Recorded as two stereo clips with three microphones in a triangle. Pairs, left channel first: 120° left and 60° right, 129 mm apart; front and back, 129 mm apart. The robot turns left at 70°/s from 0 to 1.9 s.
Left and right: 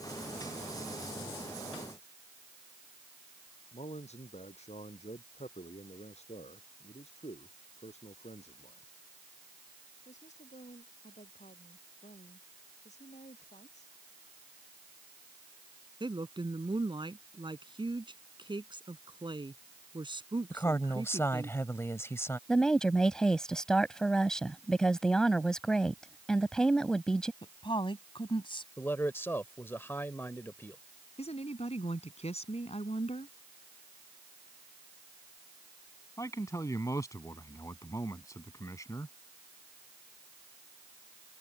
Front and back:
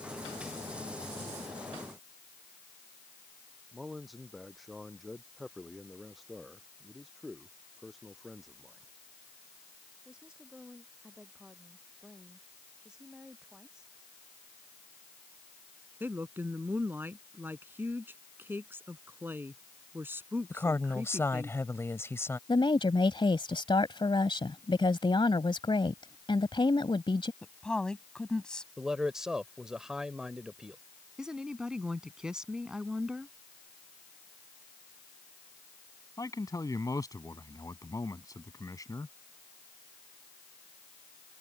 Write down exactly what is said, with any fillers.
Mullins and Bagshaw and Judge Pepperly and the rest are, it is true, personal friends of mine. Was Mister Boone, I beg pardon, Blaine, was he married twice? They looked in the moonlight like huge cakes of clay, where spooks. The Cardinal sighed heavily as he saw. The Major made haste to start for Russia, because the honor was great, and the payment would be just. But Polly couldn't. The letter itself was a high-minded appeal. Isn't anybody going to kiss me, I wonder? I can tell you most of what I know at the moment, said the Commissioner.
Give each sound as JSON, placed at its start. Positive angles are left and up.
{"t": 3.7, "sound": "a man speaking", "azimuth_deg": 90}
{"t": 10.1, "sound": "a woman speaking", "azimuth_deg": 95}
{"t": 16.0, "sound": "a woman speaking", "azimuth_deg": -105}
{"t": 20.5, "sound": "a woman speaking", "azimuth_deg": 60}
{"t": 22.5, "sound": "a woman speaking", "azimuth_deg": 35}
{"t": 27.4, "sound": "a woman speaking", "azimuth_deg": 85}
{"t": 28.8, "sound": "a man speaking", "azimuth_deg": 105}
{"t": 31.2, "sound": "a woman speaking", "azimuth_deg": 95}
{"t": 36.2, "sound": "a man speaking", "azimuth_deg": 60}